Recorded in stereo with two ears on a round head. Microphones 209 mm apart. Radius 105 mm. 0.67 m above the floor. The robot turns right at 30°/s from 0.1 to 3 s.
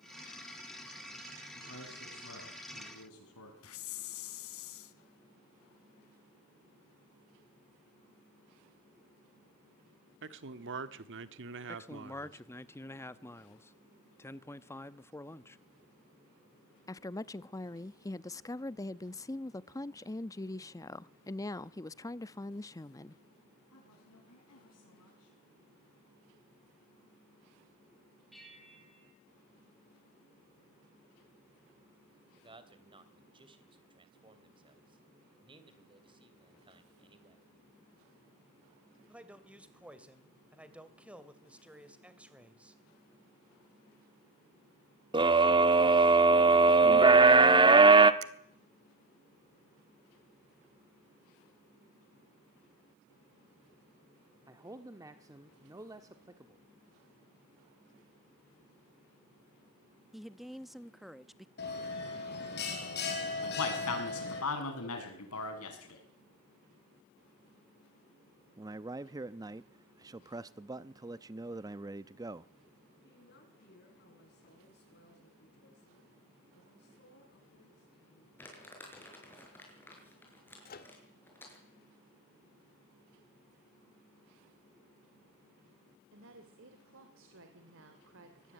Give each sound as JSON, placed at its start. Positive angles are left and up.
{"t": 1.6, "sound": "a man speaking", "azimuth_deg": 45, "distance_m": 6.0}
{"t": 3.6, "sound": "a hiss", "side_deg": 65, "distance_m": 1.6}
{"t": 10.2, "sound": "a man speaking", "side_deg": -60, "distance_m": 1.5}
{"t": 11.7, "sound": "a man speaking", "side_deg": 10, "distance_m": 0.9}
{"t": 16.9, "sound": "a woman speaking", "side_deg": 15, "distance_m": 0.6}
{"t": 23.7, "sound": "a woman speaking", "side_deg": 80, "distance_m": 7.0}
{"t": 28.3, "sound": "a bell", "side_deg": 0, "distance_m": 4.5}
{"t": 32.4, "sound": "a man speaking", "side_deg": -25, "distance_m": 3.0}
{"t": 39.1, "sound": "a man speaking", "side_deg": -5, "distance_m": 2.5}
{"t": 45.1, "sound": "a scream", "side_deg": -20, "distance_m": 1.5}
{"t": 48.2, "sound": "a finger snap", "side_deg": -65, "distance_m": 1.3}
{"t": 54.5, "sound": "a man speaking", "side_deg": -15, "distance_m": 1.3}
{"t": 60.1, "sound": "a woman speaking", "side_deg": 0, "distance_m": 0.7}
{"t": 61.6, "sound": "a bell", "side_deg": 50, "distance_m": 5.0}
{"t": 63.4, "sound": "a man speaking", "side_deg": 75, "distance_m": 7.0}
{"t": 68.6, "sound": "a man speaking", "side_deg": -15, "distance_m": 0.6}
{"t": 73.0, "sound": "a woman speaking", "side_deg": 50, "distance_m": 9.0}
{"t": 78.4, "sound": "crumpling", "side_deg": 10, "distance_m": 6.5}
{"t": 80.7, "sound": "a microwave", "side_deg": 45, "distance_m": 2.0}
{"t": 86.1, "sound": "a woman speaking", "side_deg": -60, "distance_m": 3.0}